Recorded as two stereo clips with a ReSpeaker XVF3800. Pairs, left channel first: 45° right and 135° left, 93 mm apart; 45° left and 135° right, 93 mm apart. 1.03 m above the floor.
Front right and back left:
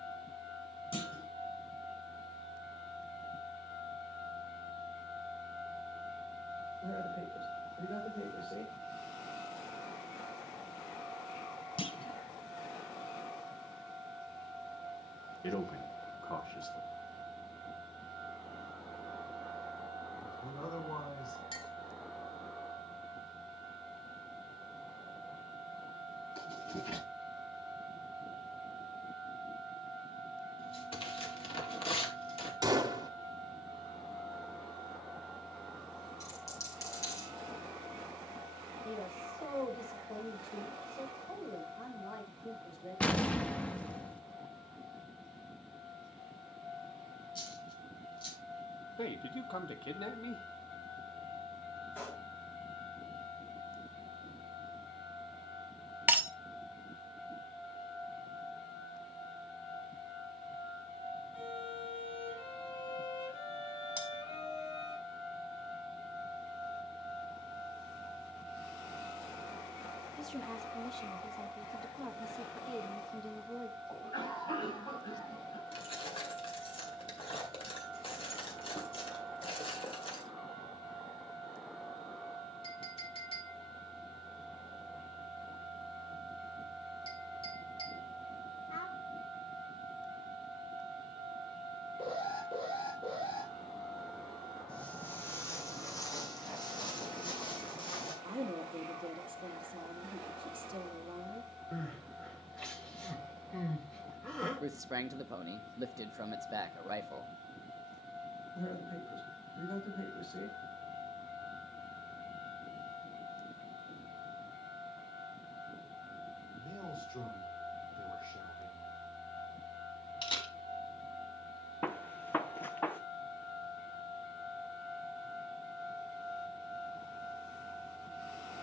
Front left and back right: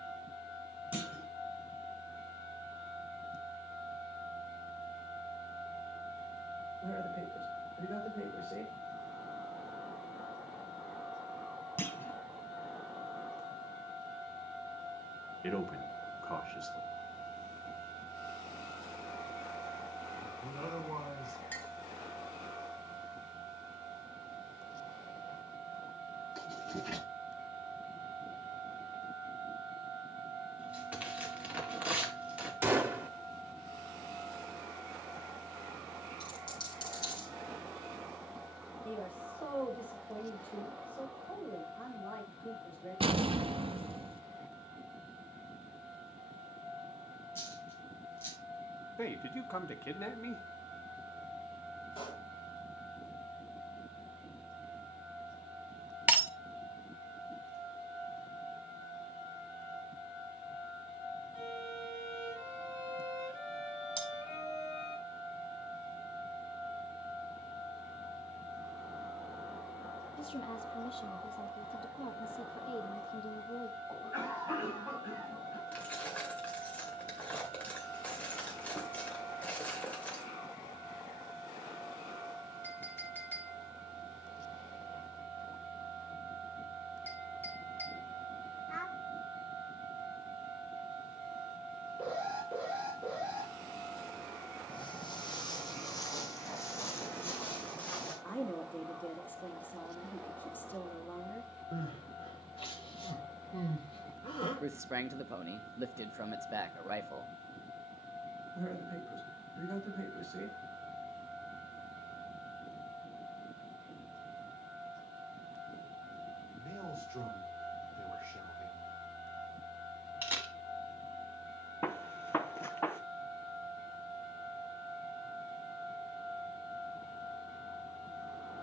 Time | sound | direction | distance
0.9 | a clunk | 65° right | 4 m
6.8 | a man speaking | 70° right | 5 m
11.8 | a clunk | 25° right | 0.7 m
15.4 | a man speaking | 40° right | 1.2 m
20.2 | a man speaking | 85° right | 3.5 m
21.5 | a clink | 25° right | 1.0 m
26.4 | writing | 45° right | 7 m
30.6 | tearing paper | 60° right | 2 m
32.6 | a gunshot | 160° left | 1.0 m
36.2 | a dropped coin | 10° left | 4 m
38.8 | a woman speaking | 25° right | 4 m
43.0 | an explosion | 120° right | 0.7 m
47.4 | a dropped coin | 20° right | 2.5 m
49.0 | a man speaking | 20° right | 1.2 m
52.0 | a pop | 25° left | 3.5 m
56.1 | breaking glass | straight behind | 1.1 m
61.3 | a violin | 55° right | 7 m
64.0 | cutlery clinking | 60° left | 2.0 m
70.2 | a woman speaking | 40° left | 1.0 m
73.9 | a cough | 75° right | 6 m
75.7 | keys jangling | 30° right | 2.5 m
82.6 | a clink | 25° right | 2 m
88.7 | a child speaking | 35° right | 1.2 m
92.0 | an alarm | 65° right | 4 m
94.7 | footsteps | 30° left | 2.5 m
98.2 | a woman speaking | 115° left | 1.3 m
101.7 | crying | 35° left | 1.7 m
104.6 | a man speaking | 175° left | 0.6 m
108.5 | a man speaking | 80° right | 5 m
116.5 | a man speaking | 70° right | 3.5 m
120.2 | a camera shutter | 70° right | 1.7 m
121.8 | a gunshot | 5° left | 0.8 m